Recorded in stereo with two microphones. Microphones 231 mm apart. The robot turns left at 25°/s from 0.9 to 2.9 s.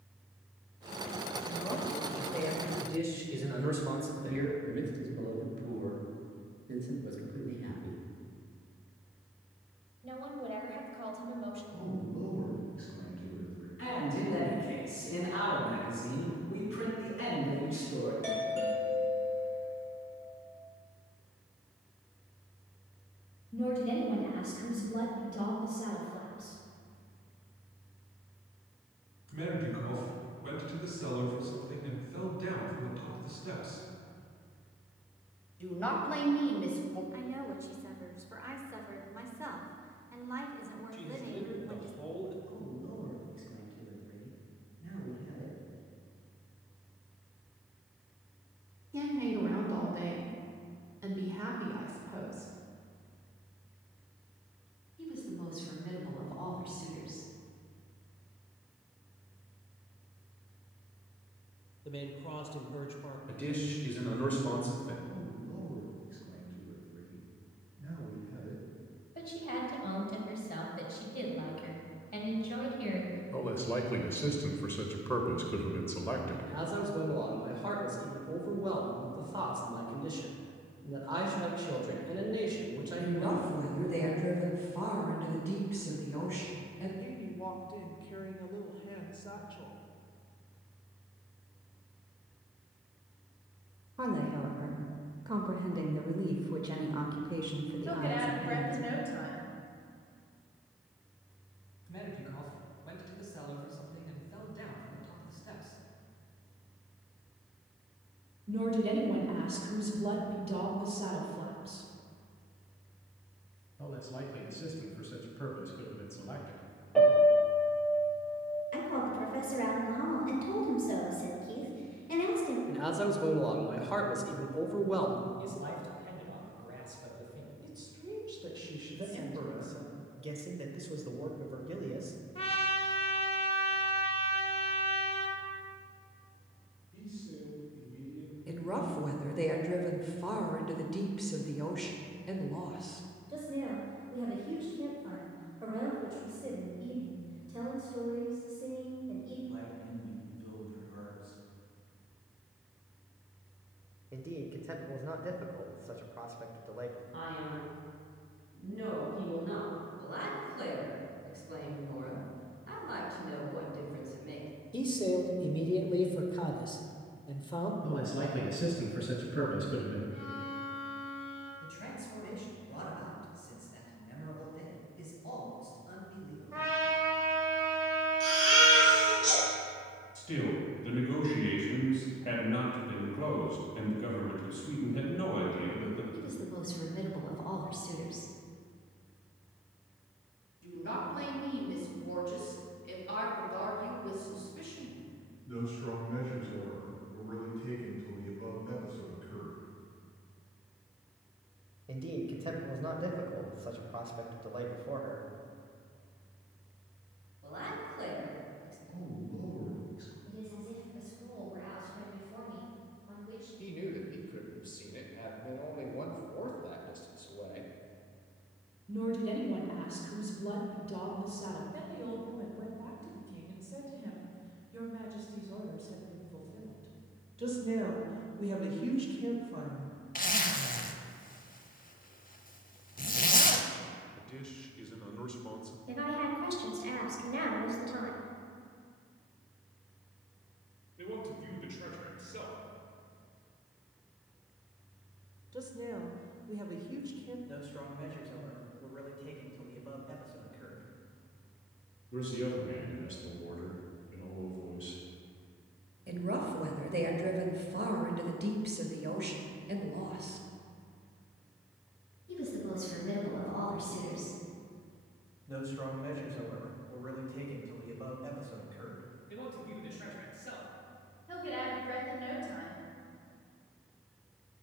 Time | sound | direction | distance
1.4 | a woman speaking | 30° left | 1.3 m
2.8 | a man speaking | 10° right (ahead or behind) | 1.0 m
4.3 | a man speaking | 45° right (ahead or behind) | 1.6 m
10.0 | a woman speaking | 25° right (ahead or behind) | 1.3 m
11.7 | a man speaking | 5° left (ahead or behind) | 3.5 m
13.8 | a man speaking | 70° left (ahead or behind) | 3 m
18.2 | a doorbell | 10° left (ahead or behind) | 2.5 m
23.5 | a woman speaking | 30° left (ahead or behind) | 2 m
29.3 | a man speaking | 45° right (ahead or behind) | 3 m
35.6 | a woman speaking | 5° left (ahead or behind) | 1.6 m
37.1 | a woman speaking | 10° right (ahead or behind) | 0.9 m
40.9 | a man speaking | centre (ahead or behind) | 1.7 m
42.5 | a man speaking | 60° left (ahead or behind) | 3 m
48.9 | a woman speaking | 15° right (ahead or behind) | 0.9 m
55.0 | a woman speaking | 25° left (ahead or behind) | 2.5 m
61.9 | a man speaking | 25° left (ahead or behind) | 0.8 m
63.3 | a man speaking | 5° left (ahead or behind) | 1.4 m
65.0 | a man speaking | 10° right (ahead or behind) | 3.5 m
69.2 | a woman speaking | 40° left (ahead or behind) | 1.9 m
73.3 | a man speaking | 10° left (ahead or behind) | 1.0 m
76.4 | a man speaking | 20° right (ahead or behind) | 1.3 m
83.0 | a woman speaking | 10° left (ahead or behind) | 2.0 m
87.0 | a woman speaking | 20° left (ahead or behind) | 0.8 m
94.0 | a woman speaking | 20° right (ahead or behind) | 0.9 m
97.8 | a woman speaking | 10° left (ahead or behind) | 1.8 m
101.9 | a man speaking | 15° left (ahead or behind) | 2 m
108.5 | a woman speaking | 25° right (ahead or behind) | 1.4 m
113.8 | a man speaking | 10° left (ahead or behind) | 2 m
117.0 | a piano | 5° left (ahead or behind) | 1.9 m
118.7 | a woman speaking | 35° left (ahead or behind) | 1.7 m
122.7 | a man speaking | centre (ahead or behind) | 0.9 m
125.4 | a man speaking | 50° right (ahead or behind) | 1.9 m
127.6 | a woman speaking | 20° right (ahead or behind) | 1.3 m
128.9 | a man speaking | 25° right (ahead or behind) | 1.0 m
132.3 | a trumpet | 25° left (ahead or behind) | 0.7 m
136.9 | a man speaking | 5° left (ahead or behind) | 3.5 m
138.5 | a woman speaking | centre (ahead or behind) | 0.8 m
143.3 | a woman speaking | 20° right (ahead or behind) | 1.3 m
149.5 | a man speaking | 70° left (ahead or behind) | 3 m
154.1 | a man speaking | 10° right (ahead or behind) | 0.9 m
157.1 | a man speaking | 50° right (ahead or behind) | 3.5 m
160.0 | a woman speaking | 45° right (ahead or behind) | 2.5 m
164.7 | a man speaking | 20° left (ahead or behind) | 0.8 m
167.8 | a man speaking | 60° left (ahead or behind) | 2 m
170.1 | a violin | 25° left (ahead or behind) | 3 m
171.6 | a man speaking | 45° left (ahead or behind) | 2 m
176.5 | a trumpet | 10° right (ahead or behind) | 1.7 m
178.2 | a baby crying | 55° right (ahead or behind) | 3 m
180.2 | a man speaking | 35° left (ahead or behind) | 2 m
186.1 | a woman speaking | 20° left (ahead or behind) | 1.2 m
190.6 | a woman speaking | 50° left (ahead or behind) | 2.5 m
195.5 | a man speaking | 65° left (ahead or behind) | 3 m
201.9 | a man speaking | 25° right (ahead or behind) | 1.1 m
207.4 | a woman speaking | 45° right (ahead or behind) | 2.5 m
208.9 | a man speaking | 50° left (ahead or behind) | 2.5 m
210.2 | a woman speaking | 15° right (ahead or behind) | 1.9 m
213.6 | a man speaking | 35° left (ahead or behind) | 1.3 m
218.9 | a woman speaking | 25° left (ahead or behind) | 1.5 m
221.7 | a woman speaking | 15° right (ahead or behind) | 1.6 m
227.4 | a woman speaking | 25° right (ahead or behind) | 1.5 m
230.2 | a zipper | 35° left (ahead or behind) | 0.5 m
234.2 | a man speaking | 5° left (ahead or behind) | 0.8 m
235.9 | a woman speaking | 45° right (ahead or behind) | 1.3 m
241.0 | a man speaking | 35° right (ahead or behind) | 1.5 m
245.5 | a woman speaking | 15° right (ahead or behind) | 0.8 m
247.5 | a man speaking | centre (ahead or behind) | 1.5 m
252.1 | a man speaking | 60° left (ahead or behind) | 2.5 m
256.1 | a woman speaking | 45° right (ahead or behind) | 1.1 m
262.3 | a woman speaking | 55° left (ahead or behind) | 2.5 m
265.5 | a man speaking | 15° right (ahead or behind) | 1.8 m
269.3 | a man speaking | 45° left (ahead or behind) | 2.5 m
271.3 | a woman speaking | 20° left (ahead or behind) | 2 m